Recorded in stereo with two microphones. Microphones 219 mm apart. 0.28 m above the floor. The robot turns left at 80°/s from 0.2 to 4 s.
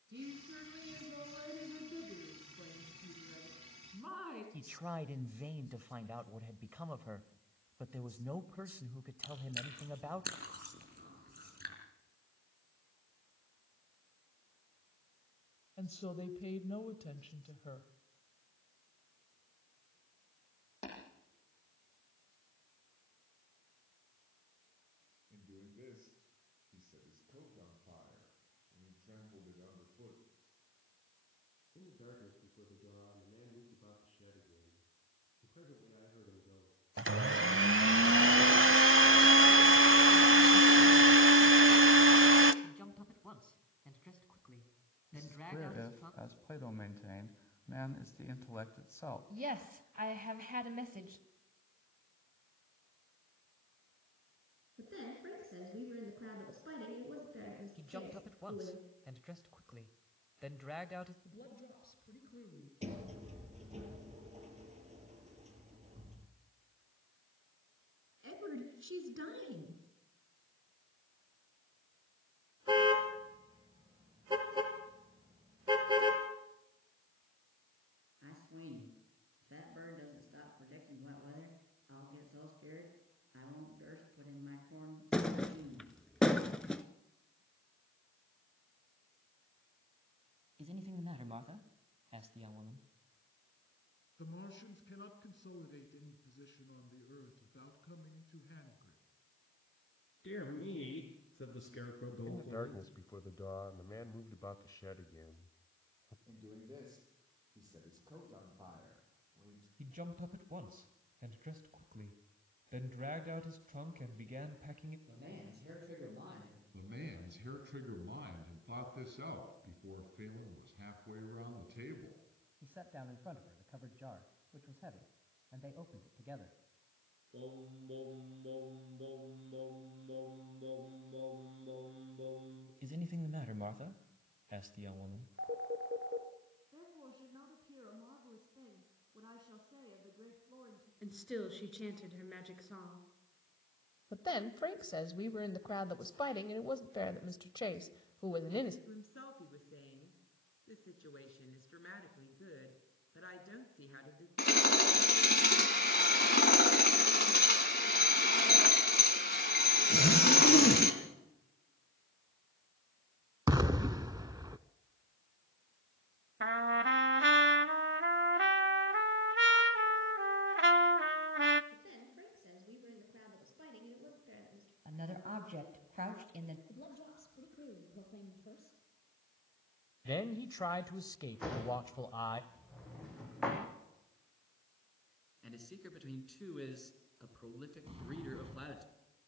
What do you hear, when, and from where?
0.1 s a woman speaking: 60° right, 4 m; by 4.4 s 5° right, 4 m
4.5 s a man speaking: 10° right (ahead or behind), 0.9 m
9.2 s chewing: 45° right (ahead or behind), 4 m
15.8 s a woman speaking: 30° left (ahead or behind), 1.3 m
20.8 s tapping: 30° left (ahead or behind), 9.5 m
25.3 s a man speaking: 40° right (ahead or behind), 7 m
31.8 s a man speaking: 30° left (ahead or behind), 4 m
37.0 s a blender: 65° right (ahead or behind), 0.6 m
42.6 s a man speaking: 5° left (ahead or behind), 2.5 m
45.1 s a man speaking: 10° left (ahead or behind), 1.5 m
49.3 s a woman speaking: 40° right (ahead or behind), 1.6 m
54.8 s a woman speaking: 70° right (ahead or behind), 4.5 m
57.8 s a man speaking: centre (ahead or behind), 0.9 m
61.2 s a woman speaking: 45° left (ahead or behind), 5 m
62.8 s a sliding door: 30° right (ahead or behind), 3 m
68.2 s a woman speaking: 65° right (ahead or behind), 3.5 m
72.7 s a car horn: 20° right (ahead or behind), 3.5 m
78.2 s a man speaking: 75° right (ahead or behind), 5.5 m
85.1 s a thud: 5° left (ahead or behind), 1.2 m
90.6 s a man speaking: 30° right (ahead or behind), 1.5 m
94.2 s a man speaking: 55° left (ahead or behind), 3 m
100.2 s a man speaking: 60° left (ahead or behind), 3.5 m
102.3 s a man speaking: 15° left (ahead or behind), 0.9 m
106.3 s a man speaking: 15° right (ahead or behind), 8 m
109.8 s a man speaking: 40° right (ahead or behind), 1.4 m
115.1 s a man speaking: 50° right (ahead or behind), 9.5 m
116.7 s a man speaking: 55° right (ahead or behind), 3 m
122.6 s a man speaking: 10° right (ahead or behind), 1.3 m
127.3 s singing: 70° right (ahead or behind), 3.5 m
132.8 s a man speaking: 40° right (ahead or behind), 1.2 m
135.4 s a phone ringing: 65° right (ahead or behind), 2.5 m
136.7 s a woman speaking: 20° right (ahead or behind), 2.5 m
141.0 s a woman speaking: centre (ahead or behind), 4 m
144.1 s a woman speaking: 20° left (ahead or behind), 1.1 m
148.9 s a woman speaking: 70° left (ahead or behind), 3 m
154.4 s hammering: 45° left (ahead or behind), 1.7 m
159.9 s a zipper: 45° left (ahead or behind), 4.5 m
163.5 s an explosion: 15° right (ahead or behind), 0.6 m
166.4 s a trumpet: 60° right (ahead or behind), 0.6 m
171.7 s a woman speaking: 80° right, 5.5 m
174.8 s a woman speaking: 40° right (ahead or behind), 1.9 m
176.7 s a woman speaking: 45° left (ahead or behind), 6 m
180.1 s a man speaking: 15° left (ahead or behind), 0.9 m
181.4 s a drawer: centre (ahead or behind), 6 m
185.4 s a man speaking: centre (ahead or behind), 4 m
187.8 s a sliding door: 25° right (ahead or behind), 2 m